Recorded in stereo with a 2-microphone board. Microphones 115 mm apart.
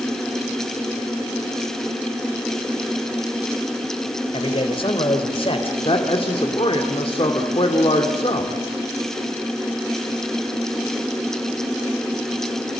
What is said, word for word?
I think that sunrise is set. That essence of Orient must serve quite a large sum.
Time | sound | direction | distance
4.3 | a man speaking | 50° left (ahead or behind) | 3 m
5.8 | a man speaking | 50° left (ahead or behind) | 1.8 m